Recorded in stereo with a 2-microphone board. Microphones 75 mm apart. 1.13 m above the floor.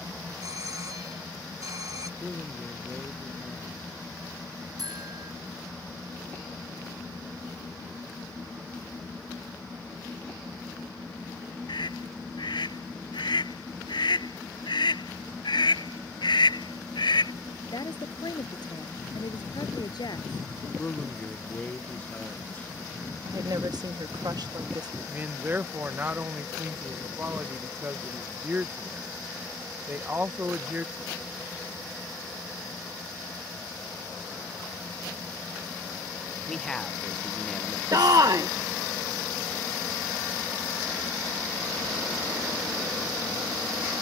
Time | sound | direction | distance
0.4 | a doorbell | 50° right (ahead or behind) | ?
2.2 | a man speaking | 10° left (ahead or behind) | ?
4.8 | a buzzer | 65° right (ahead or behind) | ?
11.7 | a scream | 80° left | ?
17.7 | a woman speaking | 70° left (ahead or behind) | ?
20.8 | a man speaking | 20° left (ahead or behind) | ?
23.2 | a woman speaking | 65° right (ahead or behind) | ?
25.1 | a man speaking | 25° right (ahead or behind) | ?
36.5 | a man speaking | 5° left (ahead or behind) | ?
37.9 | a shout | 55° right (ahead or behind) | ?